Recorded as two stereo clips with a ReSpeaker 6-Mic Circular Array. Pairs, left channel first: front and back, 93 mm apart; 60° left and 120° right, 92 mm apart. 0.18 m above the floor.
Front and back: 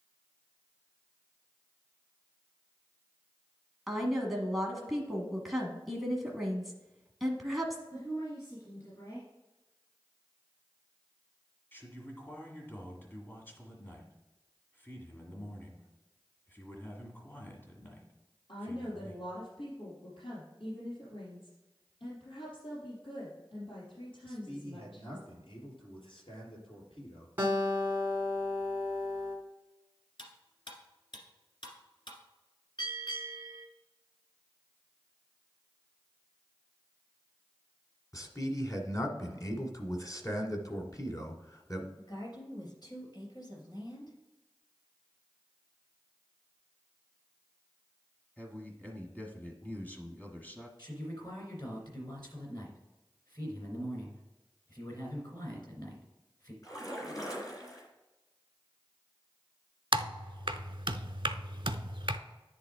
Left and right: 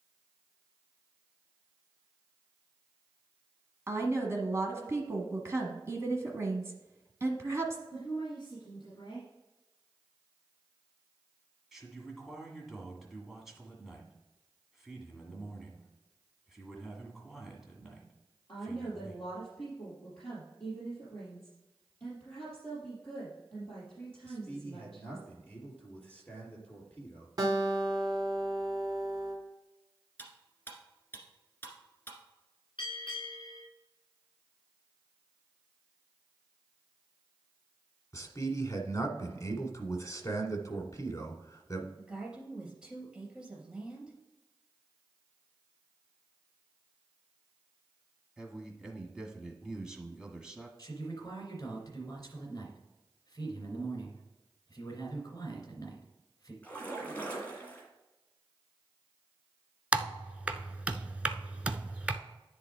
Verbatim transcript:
I know that a lot of people will come, even if it rains, and perhaps. But who are you seeking to pray? Should you require your dog to be watchful at night, feed him in the morning. If you would have him quiet at night, I feed know him that late. a lot of people will come, even if it rains, and perhaps they'll be good and buy three times as Speedy had much. not been able to withstand the torpedo. Speedy had not been able to withstand the torpedo that. Garden with two acres of land? Have we any definite news from the other side? Should you require your dog to be watchful at night, feed him in the morning. If you would have him quiet at night, feed.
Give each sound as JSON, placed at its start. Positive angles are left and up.
{"t": 3.9, "sound": "a woman speaking", "azimuth_deg": -95, "distance_m": 1.2}
{"t": 7.9, "sound": "a woman speaking", "azimuth_deg": 30, "distance_m": 3.0}
{"t": 11.7, "sound": "a man speaking", "azimuth_deg": -35, "distance_m": 1.7}
{"t": 18.5, "sound": "a woman speaking", "azimuth_deg": 0, "distance_m": 3.5}
{"t": 24.2, "sound": "a man speaking", "azimuth_deg": -10, "distance_m": 3.5}
{"t": 27.4, "sound": "a guitar", "azimuth_deg": -125, "distance_m": 2.0}
{"t": 30.2, "sound": "cutlery clinking", "azimuth_deg": -5, "distance_m": 1.6}
{"t": 32.8, "sound": "a bell", "azimuth_deg": 30, "distance_m": 4.0}
{"t": 38.1, "sound": "a man speaking", "azimuth_deg": 25, "distance_m": 1.3}
{"t": 42.0, "sound": "a woman speaking", "azimuth_deg": -35, "distance_m": 3.0}
{"t": 48.4, "sound": "a man speaking", "azimuth_deg": -45, "distance_m": 1.1}
{"t": 50.8, "sound": "a man speaking", "azimuth_deg": 20, "distance_m": 2.5}
{"t": 56.6, "sound": "a splash", "azimuth_deg": 0, "distance_m": 2.0}
{"t": 59.9, "sound": "typing on a keyboard", "azimuth_deg": 165, "distance_m": 0.5}